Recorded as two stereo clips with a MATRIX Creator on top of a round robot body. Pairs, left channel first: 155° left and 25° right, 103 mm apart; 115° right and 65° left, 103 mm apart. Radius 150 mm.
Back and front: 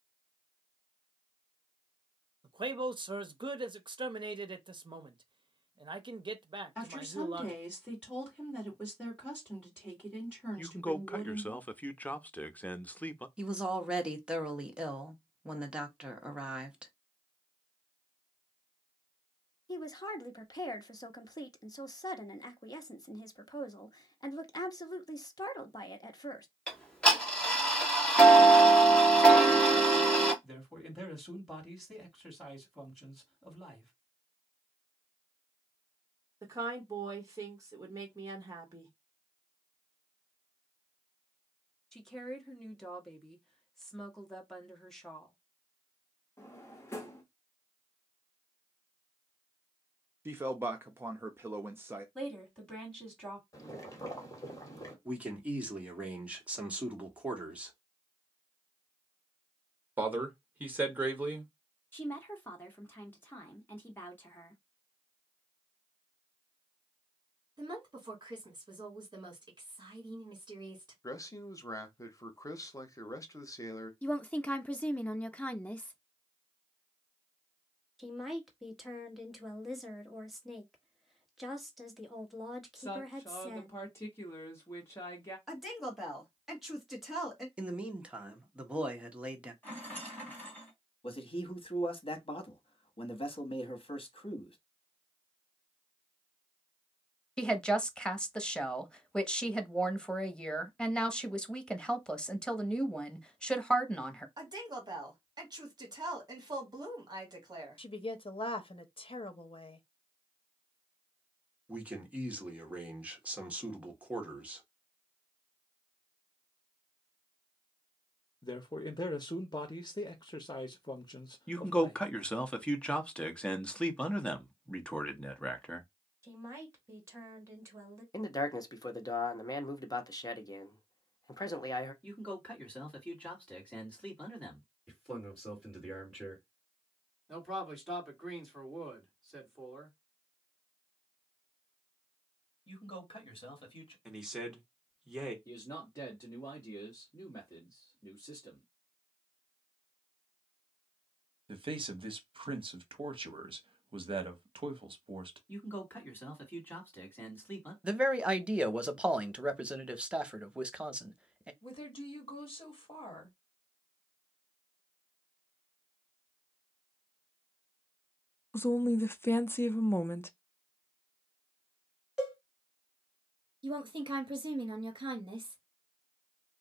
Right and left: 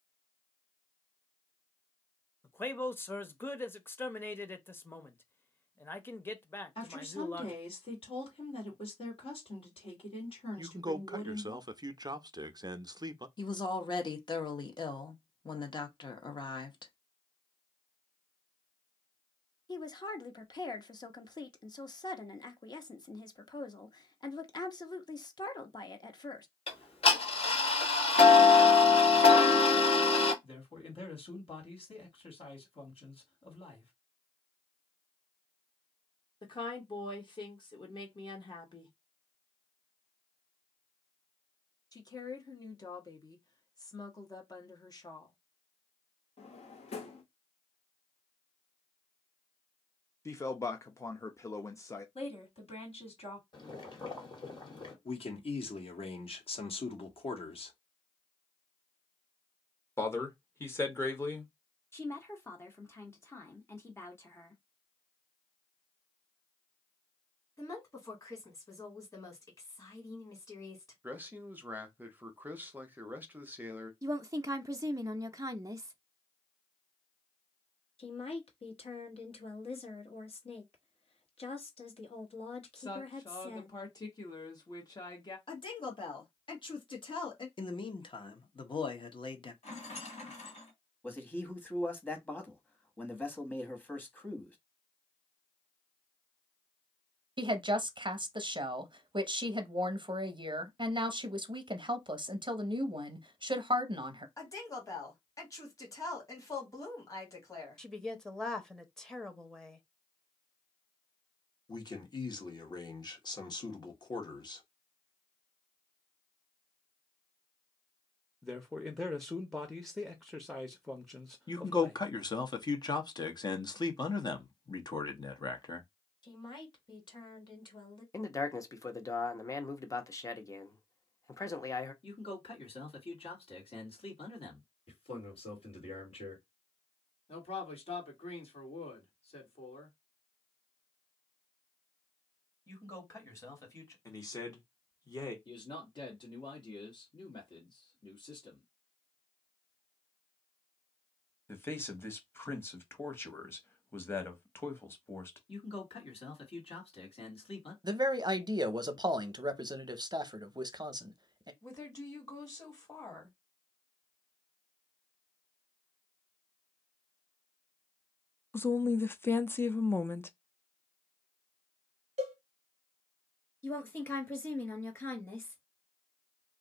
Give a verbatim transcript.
The Quabos are as good as exterminated at this moment, and I can get back After to my some new days, they told him that it was their custom to take it in turns You to can go bring cut wood and- yourself a few chopsticks and sleep on... He was already thoroughly ill when the doctor arrived. He was hardly prepared for so complete and so sudden an acquiescence in his proposal, and looked absolutely startled by it at first. Therefore, in there soon bodies the exercise functions of life. The kind boy thinks it would make me unhappy. She carried her new doll baby, smuggled up under her shawl. She fell back upon her pillow in sight. Later, the branches dropped. We can easily arrange some suitable quarters. Father, he said gravely. She met her father from time to time, and he bowed to her. The month before Christmas was always the most exciting and mysterious. T- Dressing was rapid, for Chris, like the rest of the sailors... You won't think I'm presuming on your kindness? She might be turned into a lizard or a snake, just as the old lodge keeper Such had said. Such are the particulars which I got. A dingle bell, and truth to tell. And in the meantime, the boy had laid down. Was it he who threw us that bottle when the vessel made her first cruise? She had just cast the shell, which she had worn for a year, and now she was weak and helpless until the new one should harden on her. A dingle bell, and truth to tell, in full bloom, I declare. She began to laugh in a terrible way. We can easily arrange some suitable quarters. Therefore, in there soon bodies the exercise functions. You can go life. Cut yourself a few chopsticks and sleep under them, retorted Ned Rector. She might be turned into a... Li- In the darkness before the dawn, the man moved about the shed again, and presently I heard... You can go cut yourself a few chopsticks and sleep under them. He flung himself into the armchair. They'll probably stop at Green's for wood, said Fuller. You can go cut yourself a few... Ch- and he said, yea. He is not dead to new ideas, new methods, new system. The face of this prince of torturers was that of Teufelsborst. You can go cut yourself a few chopsticks and sleep on... The very idea was appalling to Representative Stafford of Wisconsin. Whither do you go so far? It was only the fancy of a moment. You won't think I'm presuming on your kindness?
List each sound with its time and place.
2.4 s a man speaking: 50° right, 0.8 m
6.8 s a woman speaking: 115° right, 1.9 m
10.6 s a man speaking: 90° left, 0.6 m
13.4 s a woman speaking: 100° right, 1.1 m
19.7 s a woman speaking: 155° right, 0.9 m
26.7 s ticking: 120° right, 1.5 m
30.4 s a man speaking: 110° right, 2.5 m
36.4 s a woman speaking: 80° right, 1.1 m
41.9 s a woman speaking: 120° right, 1.2 m
46.4 s a drawer: 135° right, 0.6 m
50.2 s a man speaking: 75° right, 0.7 m
52.1 s a woman speaking: 120° right, 2 m
53.5 s boiling: 145° right, 1.6 m
55.0 s a man speaking: 100° right, 1.4 m
60.0 s a man speaking: 75° right, 1.2 m
61.9 s a woman speaking: 150° right, 1.1 m
67.6 s a woman speaking: 55° right, 1.7 m
71.0 s a man speaking: 130° left, 0.9 m
74.0 s a woman speaking: 95° left, 0.5 m
78.0 s a woman speaking: 110° right, 1.5 m
82.8 s a woman speaking: 145° right, 1.1 m
85.5 s a woman speaking: 110° right, 1.5 m
87.6 s a man speaking: 100° right, 1.1 m
89.6 s a rattle: 125° right, 1.8 m
91.0 s a man speaking: 175° left, 1.3 m
97.4 s a woman speaking: 80° left, 0.9 m
104.4 s a woman speaking: 60° right, 1.7 m
107.8 s a woman speaking: 165° left, 0.8 m
111.7 s a man speaking: 95° right, 1.4 m
118.4 s a man speaking: 160° left, 0.8 m
121.5 s a man speaking: 125° right, 1.0 m
126.2 s a woman speaking: 80° right, 1.8 m
128.1 s a man speaking: 160° right, 0.9 m
132.0 s a man speaking: 125° right, 2 m
134.9 s a man speaking: 110° right, 2.0 m
137.3 s a man speaking: 115° right, 1.8 m
142.7 s a man speaking: 175° right, 1.5 m
144.1 s a man speaking: 100° right, 1.4 m
145.4 s a man speaking: 145° right, 1.4 m
151.5 s a man speaking: 45° right, 1.0 m
155.5 s a man speaking: 130° right, 1.8 m
157.8 s a man speaking: 50° left, 0.8 m
161.6 s a woman speaking: 175° right, 1.6 m
168.5 s a woman speaking: 155° right, 0.6 m
172.2 s a cowbell: 60° left, 0.6 m
173.6 s a woman speaking: 50° right, 1.8 m